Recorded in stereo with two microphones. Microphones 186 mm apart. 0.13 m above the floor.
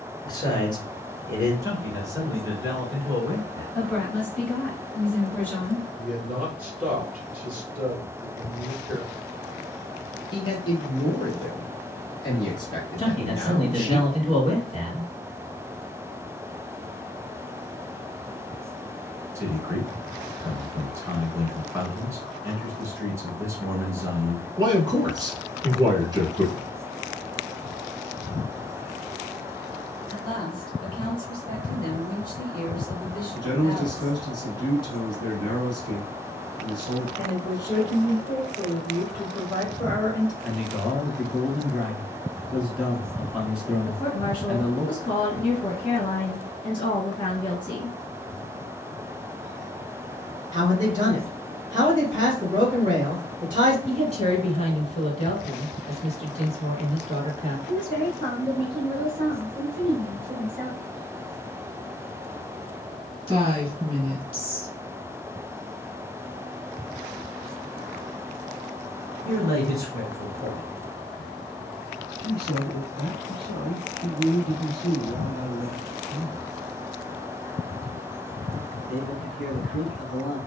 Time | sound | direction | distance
0.2 | a man speaking | 20° left (ahead or behind) | 1.3 m
1.6 | a man speaking | 15° right (ahead or behind) | 1.2 m
3.8 | a woman speaking | 10° left (ahead or behind) | 1.4 m
6.0 | a man speaking | 5° right (ahead or behind) | 1.2 m
10.3 | a man speaking | 25° left (ahead or behind) | 1.1 m
13.0 | a man speaking | 30° left (ahead or behind) | 1.4 m
19.4 | a man speaking | 15° right (ahead or behind) | 1.1 m
24.6 | a man speaking | 20° right (ahead or behind) | 1.1 m
30.1 | a woman speaking | 25° left (ahead or behind) | 1.8 m
33.3 | a man speaking | 25° left (ahead or behind) | 1.3 m
37.2 | a woman speaking | 20° left (ahead or behind) | 1.5 m
40.4 | a man speaking | 5° right (ahead or behind) | 1.4 m
43.9 | a woman speaking | 25° left (ahead or behind) | 1.9 m
50.5 | a man speaking | 25° right (ahead or behind) | 1.4 m
53.9 | a woman speaking | 30° left (ahead or behind) | 1.2 m
57.7 | a woman speaking | 20° left (ahead or behind) | 1.2 m
63.3 | a woman speaking | 25° right (ahead or behind) | 1.8 m
69.2 | a man speaking | 20° right (ahead or behind) | 1.5 m
72.2 | a man speaking | 20° left (ahead or behind) | 1.2 m
78.9 | a man speaking | 5° right (ahead or behind) | 1.9 m